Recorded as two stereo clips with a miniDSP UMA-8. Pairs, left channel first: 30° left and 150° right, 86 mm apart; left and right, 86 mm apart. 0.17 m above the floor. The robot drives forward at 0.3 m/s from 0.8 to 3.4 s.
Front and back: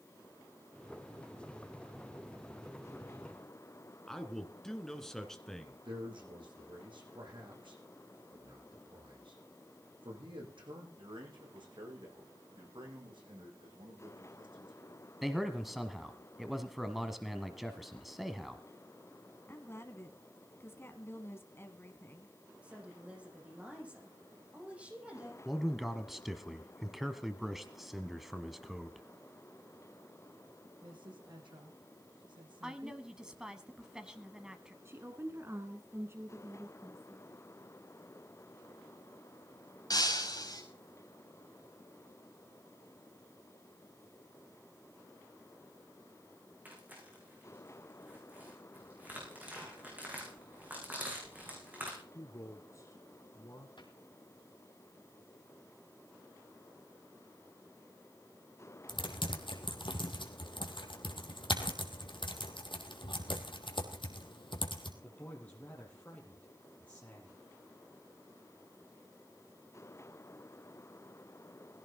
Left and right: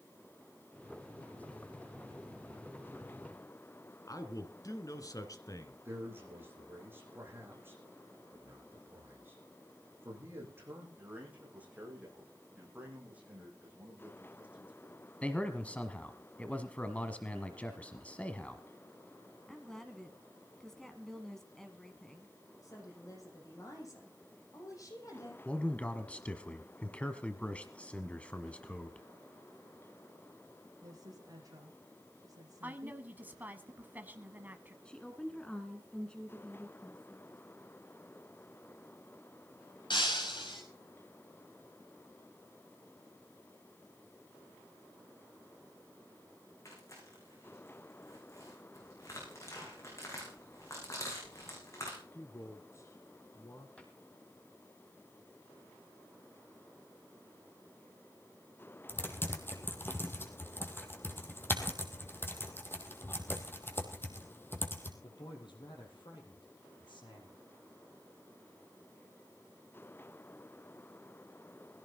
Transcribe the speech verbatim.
I will do no such thing. Theirs was the race, perhaps, but not the prize. For he had turned. Your ancient was carried out, and Brigham was entered as one of their witnesses. They heard of him somehow. It wasn't for a modest man like Jefferson to say how. I'm glad of it, because Captain Bill knows everything. So did Elizabeth Eliza. Only she had that. Waldron got up stiffly and carefully brushed the cinders from his coat. This is Petra. I know you despise the profession of an actress. She opened her eyes and drew the baby closer. Two bolts. What? The boy was rather frightened and sad.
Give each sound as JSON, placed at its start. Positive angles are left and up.
{"t": 4.1, "sound": "a man speaking", "azimuth_deg": 115, "distance_m": 2.0}
{"t": 5.8, "sound": "a man speaking", "azimuth_deg": -155, "distance_m": 9.0}
{"t": 11.0, "sound": "a man speaking", "azimuth_deg": -160, "distance_m": 8.5}
{"t": 15.2, "sound": "a man speaking", "azimuth_deg": 125, "distance_m": 1.4}
{"t": 19.5, "sound": "a woman speaking", "azimuth_deg": 10, "distance_m": 1.7}
{"t": 22.6, "sound": "a woman speaking", "azimuth_deg": 135, "distance_m": 7.0}
{"t": 25.4, "sound": "a man speaking", "azimuth_deg": 130, "distance_m": 1.1}
{"t": 30.8, "sound": "a woman speaking", "azimuth_deg": -135, "distance_m": 8.0}
{"t": 32.6, "sound": "a woman speaking", "azimuth_deg": -85, "distance_m": 1.2}
{"t": 34.9, "sound": "a woman speaking", "azimuth_deg": 165, "distance_m": 1.5}
{"t": 39.9, "sound": "breaking glass", "azimuth_deg": 70, "distance_m": 5.0}
{"t": 46.6, "sound": "tearing paper", "azimuth_deg": 140, "distance_m": 9.0}
{"t": 52.1, "sound": "a man speaking", "azimuth_deg": 60, "distance_m": 1.7}
{"t": 53.8, "sound": "a cupboard door", "azimuth_deg": 15, "distance_m": 3.0}
{"t": 58.9, "sound": "typing on a keyboard", "azimuth_deg": 25, "distance_m": 2.5}
{"t": 65.0, "sound": "a man speaking", "azimuth_deg": 105, "distance_m": 4.5}